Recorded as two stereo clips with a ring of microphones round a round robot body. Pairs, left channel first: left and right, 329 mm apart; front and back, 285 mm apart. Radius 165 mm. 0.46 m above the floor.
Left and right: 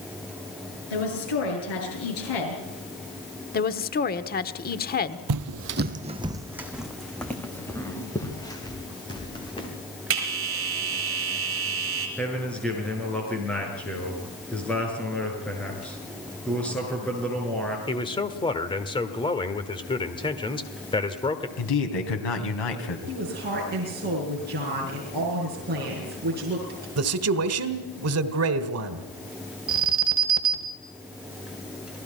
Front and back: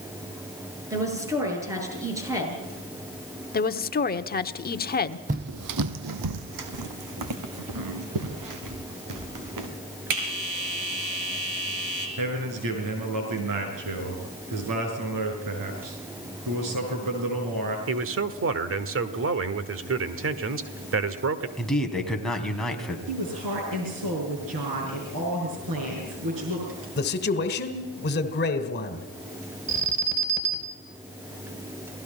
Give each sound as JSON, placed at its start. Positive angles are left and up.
{"t": 0.9, "sound": "a woman speaking", "azimuth_deg": 100, "distance_m": 7.5}
{"t": 3.5, "sound": "a woman speaking", "azimuth_deg": 40, "distance_m": 1.1}
{"t": 5.3, "sound": "footsteps", "azimuth_deg": -115, "distance_m": 0.8}
{"t": 10.1, "sound": "a bell", "azimuth_deg": -140, "distance_m": 4.5}
{"t": 12.2, "sound": "a man speaking", "azimuth_deg": 175, "distance_m": 6.5}
{"t": 17.9, "sound": "a man speaking", "azimuth_deg": 160, "distance_m": 1.5}
{"t": 21.6, "sound": "a man speaking", "azimuth_deg": 90, "distance_m": 3.0}
{"t": 23.1, "sound": "a woman speaking", "azimuth_deg": -150, "distance_m": 6.0}
{"t": 27.0, "sound": "a man speaking", "azimuth_deg": -55, "distance_m": 1.7}
{"t": 29.7, "sound": "an alarm", "azimuth_deg": -130, "distance_m": 3.0}